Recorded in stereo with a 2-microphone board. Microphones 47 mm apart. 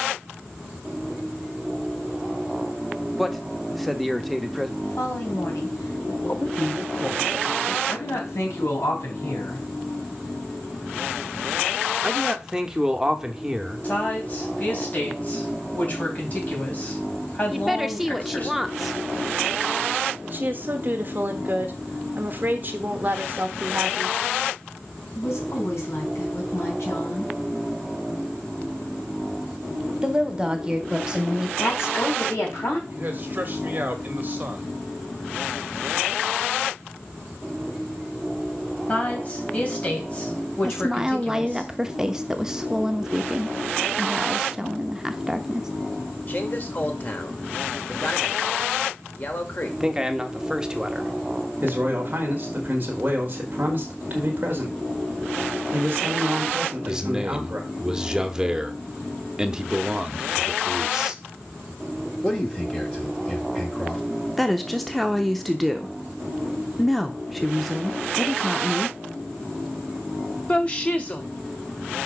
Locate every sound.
3.2 s a man speaking: centre (ahead or behind), 0.9 m
4.8 s a woman speaking: 75° left (ahead or behind), 3 m
6.2 s a woman speaking: 45° left (ahead or behind), 1.7 m
7.9 s a man speaking: 70° left (ahead or behind), 3 m
12.0 s a man speaking: 15° right (ahead or behind), 1.1 m
13.8 s a woman speaking: 35° left (ahead or behind), 3.5 m
17.5 s a woman speaking: 5° right (ahead or behind), 0.7 m
20.2 s a woman speaking: 40° right (ahead or behind), 1.1 m
25.1 s a woman speaking: 70° left (ahead or behind), 3.5 m
30.0 s a woman speaking: 15° right (ahead or behind), 1.2 m
31.6 s a woman speaking: 60° left (ahead or behind), 4 m
32.9 s a man speaking: 40° right (ahead or behind), 1.7 m
38.9 s a woman speaking: 30° left (ahead or behind), 3.5 m
40.6 s a woman speaking: 15° right (ahead or behind), 0.7 m
46.3 s a man speaking: 40° left (ahead or behind), 1.6 m
49.8 s a man speaking: 15° right (ahead or behind), 0.9 m
51.6 s a man speaking: 40° right (ahead or behind), 1.6 m
56.9 s a man speaking: 15° right (ahead or behind), 0.9 m
62.2 s a man speaking: 20° left (ahead or behind), 1.3 m
64.4 s a woman speaking: centre (ahead or behind), 0.7 m
70.5 s a woman speaking: 30° left (ahead or behind), 1.5 m